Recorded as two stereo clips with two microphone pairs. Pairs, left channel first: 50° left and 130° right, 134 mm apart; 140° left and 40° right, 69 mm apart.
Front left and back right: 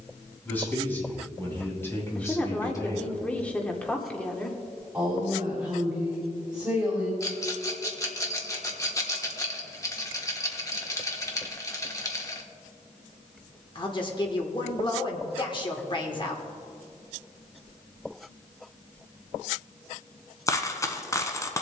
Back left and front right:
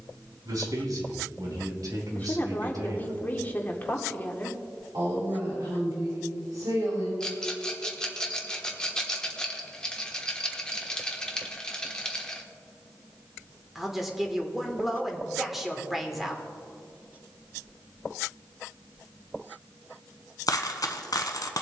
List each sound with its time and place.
0.5 s a man speaking: 25° right, 4 m; by 3.1 s 10° right, 1.8 m
2.1 s a woman speaking: 120° left, 1.2 m
4.9 s a woman speaking: 50° right, 4 m
7.2 s a rattle: 75° left, 1.3 m
13.8 s a man speaking: 45° left, 1.4 m
20.5 s a dropped coin: 115° left, 0.9 m